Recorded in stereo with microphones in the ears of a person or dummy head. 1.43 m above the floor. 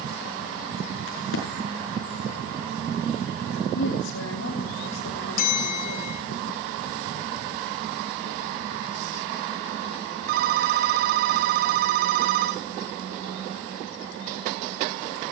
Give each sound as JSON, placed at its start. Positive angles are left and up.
{"t": 1.1, "sound": "a crack", "side_deg": 80, "distance_m": 6.0}
{"t": 3.8, "sound": "a woman speaking", "side_deg": 70, "distance_m": 3.5}
{"t": 5.3, "sound": "a bell", "side_deg": 50, "distance_m": 2.5}
{"t": 10.3, "sound": "a phone ringing", "side_deg": -55, "distance_m": 1.2}